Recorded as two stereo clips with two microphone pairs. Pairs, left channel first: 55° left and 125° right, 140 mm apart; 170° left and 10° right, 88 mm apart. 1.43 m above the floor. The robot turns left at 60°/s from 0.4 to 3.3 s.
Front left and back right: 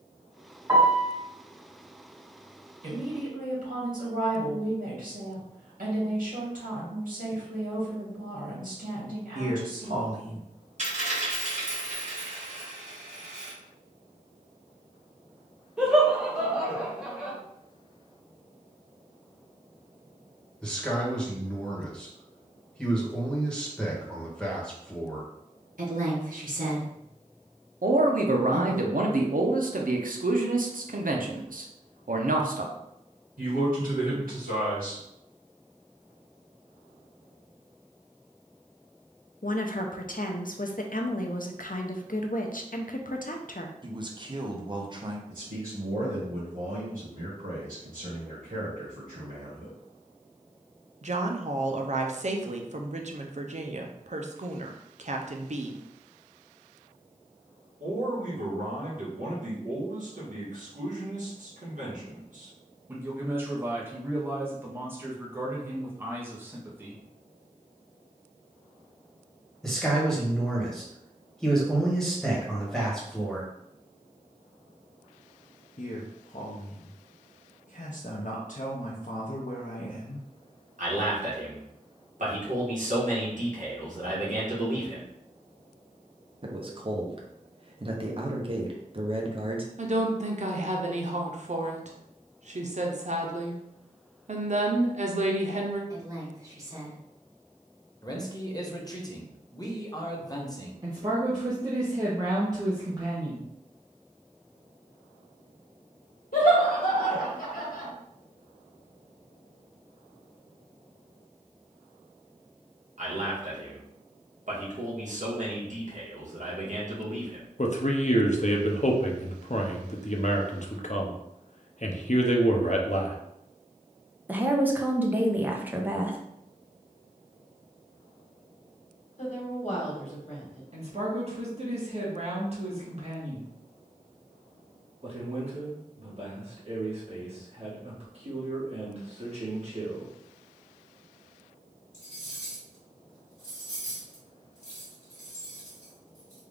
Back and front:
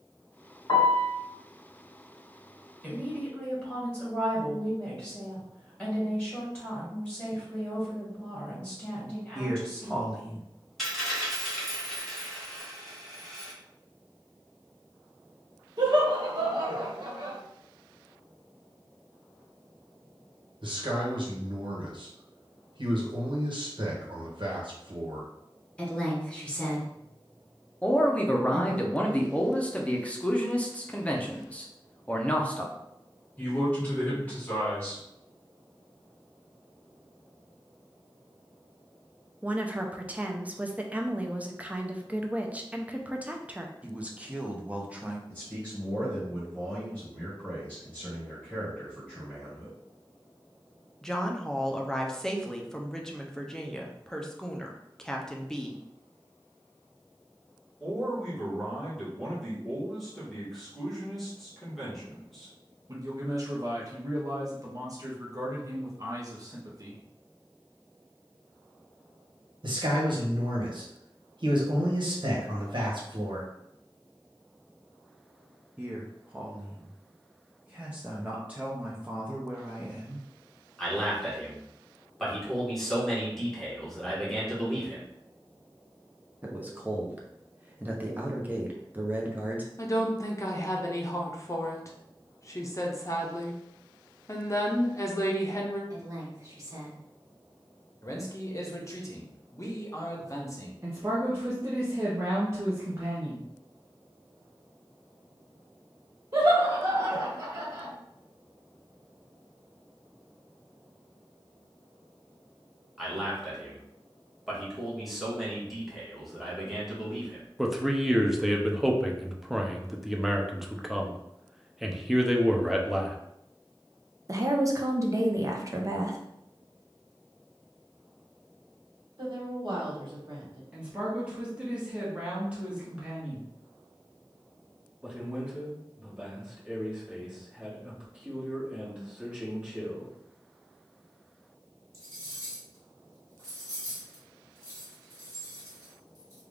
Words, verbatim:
Immediately upon its arrival we made sail, and in a short time were safely over the bar and standing out Here, to sea. Pauline. The sky was enormous. He was only a speck on the vast floor. At length, she said, "Or we've arrived at one of the oldest of the exclusionists' conventions, or Nostoc." He looked into the hypnotist's eyes. One of her pretends was that Emily was a kind of good witch and could protect her. He was killed while trying. It speaks more than would volumes of mere praise concerning their character for true manhood. John Hall arrived safely from Richmond, Virginia, per schooner, Captain B. Or we've arrived at one of the oldest of the exclusionists' conventions. When Gilgamesh revived, he realized that the monsters regarded him with eyes of sympathy. The sky was enormous. He was only a speck on the vast floor. Here, Pauline, canst thou not tell my father where I am? I laughed at him, but he told me so many details that I began to believe him. It was cold, and at the outer gate, the Red Guards... I don't think I have any heart for it, she said sadly. And then, as Lady Henry... At length, she said, Kerensky is retreating. We are advancing. And Spargo twisted his head round to his companion. I laughed at him, but he told me so many details that I began to believe him. For three years they had been hoping and praying that the Americans would come, and here they were at last. The hair was combed daily after a bath. So there were Wilders of Brandon. And Spargo twisted his head round to his companion. But in winter, the vast, airy space had a peculiar and searching chill.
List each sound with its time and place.
0.7 s a piano: 165° left, 1.7 m; by 1.1 s 135° left, 1.7 m
2.8 s a woman speaking: 85° right, 2 m; by 10.0 s 110° right, 2 m
9.3 s a man speaking: 95° right, 1.4 m
10.8 s a dropped coin: 100° right, 1.7 m
15.8 s laughter: 45° right, 1.2 m
20.6 s a man speaking: 30° right, 1.1 m
25.8 s a woman speaking: 115° right, 1.3 m
27.8 s a man speaking: 115° right, 0.7 m
33.4 s a man speaking: 120° right, 1.9 m
39.4 s a woman speaking: 65° left, 0.5 m
43.8 s a man speaking: 80° right, 0.6 m
45.3 s a man speaking: 115° right, 1.5 m
51.0 s a woman speaking: 105° right, 0.5 m
57.8 s a man speaking: 100° right, 1.5 m
62.9 s a man speaking: 55° right, 0.7 m
69.6 s a man speaking: 35° right, 1.2 m
75.8 s a man speaking: 65° left, 0.5 m
80.8 s a man speaking: 105° right, 1.4 m
86.4 s a man speaking: 80° right, 0.7 m
89.8 s a woman speaking: 145° right, 0.6 m
95.9 s a woman speaking: 60° right, 1.3 m
98.0 s a man speaking: 115° left, 0.8 m
100.8 s a man speaking: 65° right, 0.7 m
106.3 s laughter: 35° left, 1.2 m
113.0 s a man speaking: 100° right, 1.5 m
117.6 s a man speaking: 80° left, 0.6 m
124.3 s a woman speaking: 50° right, 0.6 m
129.2 s a woman speaking: 20° left, 1.4 m
130.7 s a man speaking: 85° right, 1.3 m
135.0 s a man speaking: 85° right, 1.8 m
141.9 s cutlery clinking: 35° left, 1.5 m